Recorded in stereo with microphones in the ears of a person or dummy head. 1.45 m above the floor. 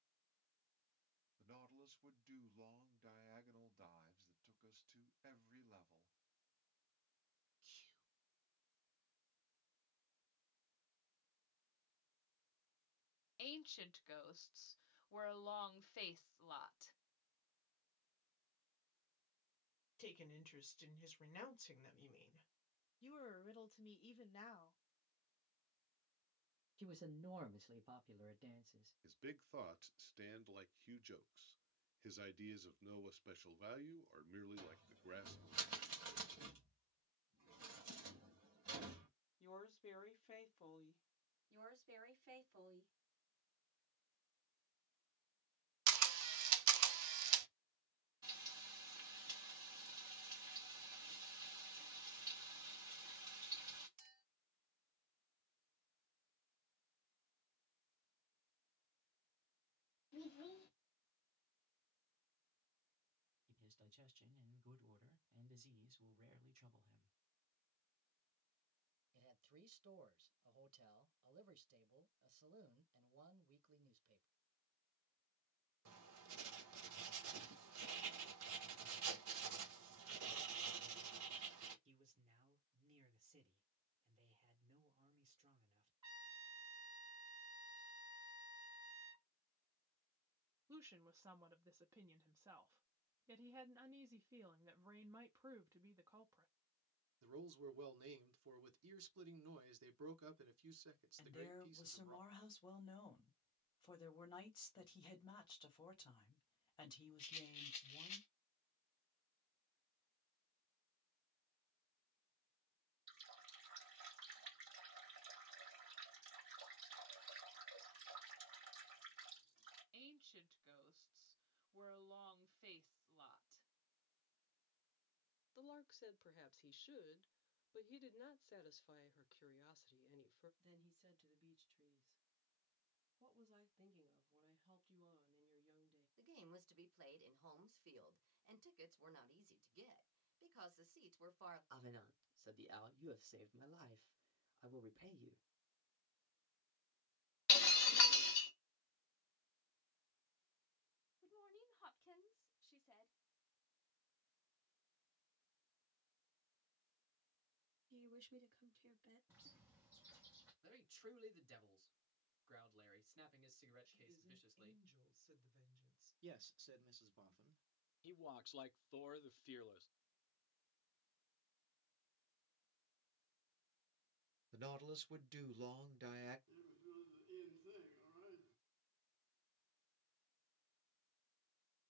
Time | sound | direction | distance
1.4 | a man speaking | 45° right (ahead or behind) | 0.8 m
7.6 | whispering | 70° right (ahead or behind) | 0.9 m
13.4 | a woman speaking | 65° left (ahead or behind) | 0.7 m
20.0 | a woman speaking | 35° left (ahead or behind) | 1.2 m
23.0 | a woman speaking | 25° left (ahead or behind) | 0.6 m
26.8 | a man speaking | 30° right (ahead or behind) | 0.6 m
29.0 | a man speaking | 50° right (ahead or behind) | 0.5 m
34.6 | a cupboard door | 30° right (ahead or behind) | 1.0 m
39.4 | a woman speaking | 30° left (ahead or behind) | 1.0 m
41.5 | a woman speaking | 60° right (ahead or behind) | 1.9 m
45.9 | a camera shutter | 85° right | 0.6 m
48.2 | frying | 20° right (ahead or behind) | 0.7 m
54.0 | a clink | 50° right (ahead or behind) | 1.9 m
60.1 | a child speaking | 45° left (ahead or behind) | 1.0 m
63.5 | a man speaking | 45° right (ahead or behind) | 1.8 m
69.1 | a man speaking | 75° right (ahead or behind) | 0.9 m
75.8 | writing | 75° right (ahead or behind) | 1.3 m
81.8 | a man speaking | 35° right (ahead or behind) | 1.2 m
86.0 | a trumpet | 20° right (ahead or behind) | 0.9 m
90.7 | a woman speaking | 15° right (ahead or behind) | 0.5 m
97.2 | a man speaking | 75° right (ahead or behind) | 0.9 m
101.2 | a woman speaking | 20° left (ahead or behind) | 1.2 m
107.2 | a rattle | 35° left (ahead or behind) | 0.9 m
113.1 | a running tap | 55° right (ahead or behind) | 1.9 m
119.9 | a woman speaking | 85° right | 1.7 m
125.5 | a woman speaking | 55° left (ahead or behind) | 0.6 m
130.6 | a woman speaking | 35° right (ahead or behind) | 1.5 m
136.2 | a woman speaking | 70° right (ahead or behind) | 1.2 m
141.7 | a man speaking | 80° right | 1.7 m
147.5 | breaking glass | 35° left (ahead or behind) | 1.1 m
151.2 | a woman speaking | 10° left (ahead or behind) | 0.9 m
157.9 | a woman speaking | 60° right (ahead or behind) | 1.8 m
159.3 | a bird | 15° right (ahead or behind) | 0.6 m
160.6 | a man speaking | 65° right (ahead or behind) | 1.8 m
163.8 | a woman speaking | 55° right (ahead or behind) | 1.8 m
166.2 | a man speaking | 60° right (ahead or behind) | 0.8 m
168.0 | a man speaking | 75° left (ahead or behind) | 0.5 m
174.5 | a man speaking | 50° right (ahead or behind) | 0.6 m
176.5 | a man speaking | 75° right (ahead or behind) | 1.5 m